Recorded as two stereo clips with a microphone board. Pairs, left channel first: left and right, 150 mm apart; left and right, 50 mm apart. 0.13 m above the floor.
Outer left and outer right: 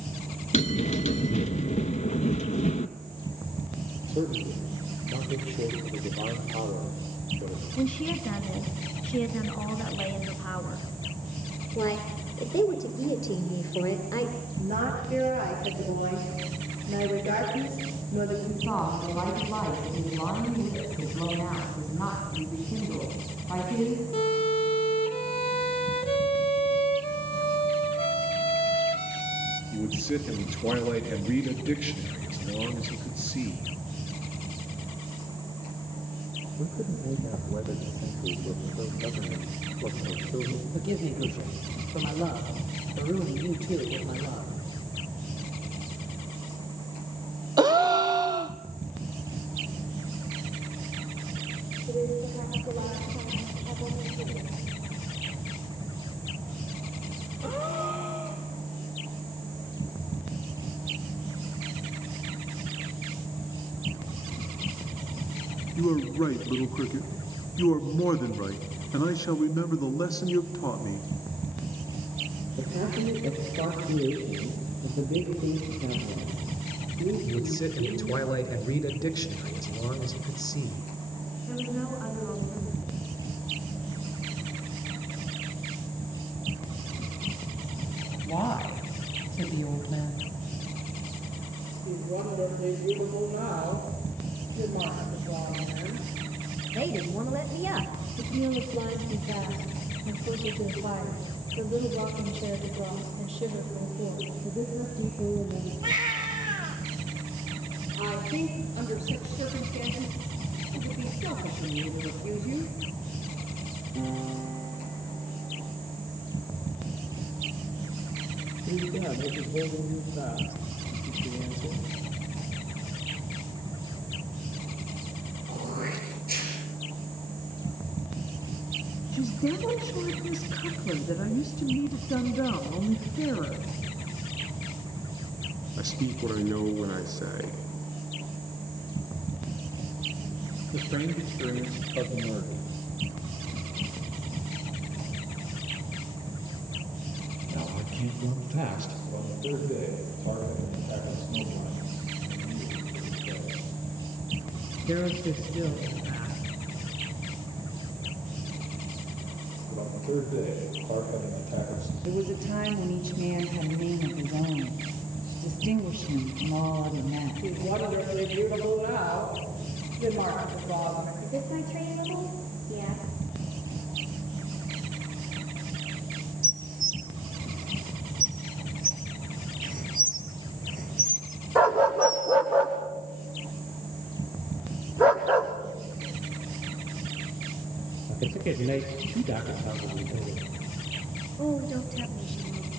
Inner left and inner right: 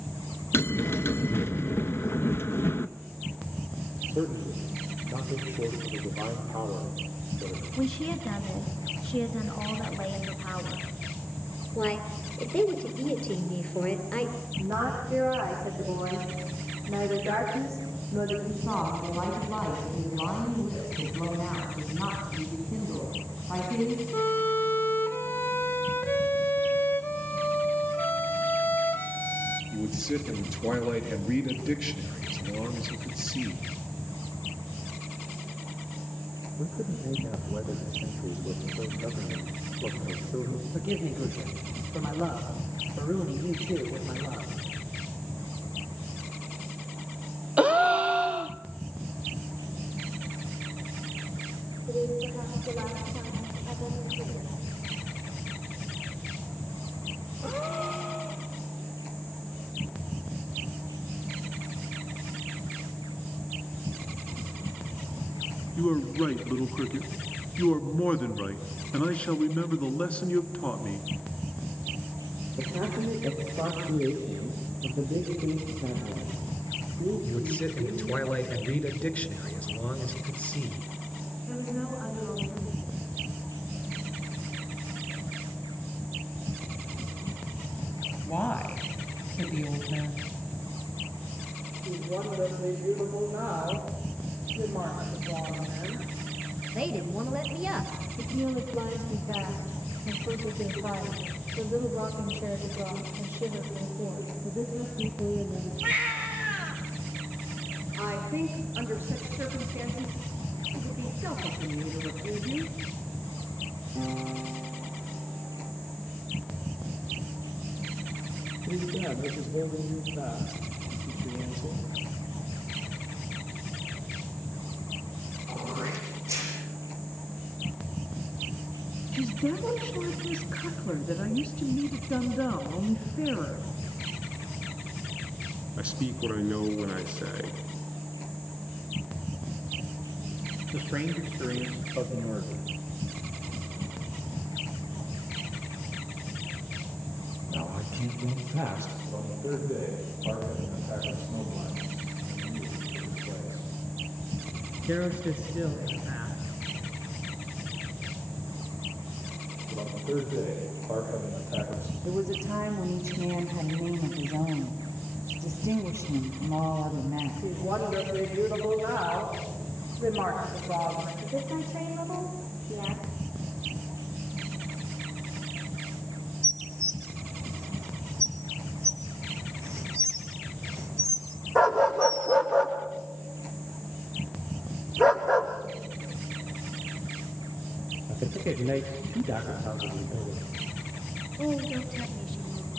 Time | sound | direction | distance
0.5 | a bell | 50° left (ahead or behind) | 0.7 m
4.1 | a man speaking | 45° right (ahead or behind) | 3 m
7.8 | a woman speaking | 10° left (ahead or behind) | 1.8 m
11.8 | a woman speaking | 25° left (ahead or behind) | 2.0 m
14.6 | a woman speaking | 70° right (ahead or behind) | 9.5 m
18.5 | a woman speaking | 5° left (ahead or behind) | 6.5 m
24.1 | a violin | 40° left (ahead or behind) | 1.2 m
29.7 | a man speaking | 10° right (ahead or behind) | 3 m
36.6 | a man speaking | 25° right (ahead or behind) | 5.5 m
40.7 | a man speaking | 35° right (ahead or behind) | 5 m
47.6 | a gasp | 25° right (ahead or behind) | 0.8 m
51.9 | a woman speaking | 45° right (ahead or behind) | 8 m
57.4 | a gasp | 10° right (ahead or behind) | 5 m
65.8 | a man speaking | 25° left (ahead or behind) | 1.3 m
72.6 | a man speaking | 65° right (ahead or behind) | 4 m
77.2 | a man speaking | 25° left (ahead or behind) | 1.9 m
81.5 | a woman speaking | 5° left (ahead or behind) | 9 m
88.2 | a woman speaking | 20° left (ahead or behind) | 2.5 m
91.8 | a woman speaking | 55° right (ahead or behind) | 3.5 m
96.8 | a woman speaking | 15° right (ahead or behind) | 2.5 m
98.2 | a woman speaking | 45° right (ahead or behind) | 5 m
104.4 | a woman speaking | 25° right (ahead or behind) | 4.5 m
105.8 | a baby crying | 30° right (ahead or behind) | 3.5 m
108.0 | a woman speaking | 45° right (ahead or behind) | 2.5 m
114.0 | a piano | 65° right (ahead or behind) | 4.5 m
118.7 | a man speaking | 10° right (ahead or behind) | 2.5 m
125.5 | throat clearing | 75° right (ahead or behind) | 6 m
129.1 | a woman speaking | 20° left (ahead or behind) | 1.3 m
135.8 | a man speaking | 25° right (ahead or behind) | 1.3 m
140.7 | a man speaking | 30° right (ahead or behind) | 2.5 m
147.5 | a man speaking | 55° right (ahead or behind) | 4 m
149.1 | a man speaking | 65° right (ahead or behind) | 10 m
154.9 | a man speaking | 30° right (ahead or behind) | 2 m
159.7 | a man speaking | 50° right (ahead or behind) | 7.5 m
162.1 | a woman speaking | 65° right (ahead or behind) | 3.5 m
167.4 | a woman speaking | 60° right (ahead or behind) | 10 m
171.2 | a woman speaking | 60° right (ahead or behind) | 7 m
176.4 | dishes clattering | 65° right (ahead or behind) | 1.8 m
181.6 | a dog barking | 10° right (ahead or behind) | 3 m
188.1 | a man speaking | 60° right (ahead or behind) | 2 m
191.4 | a woman speaking | centre (ahead or behind) | 3 m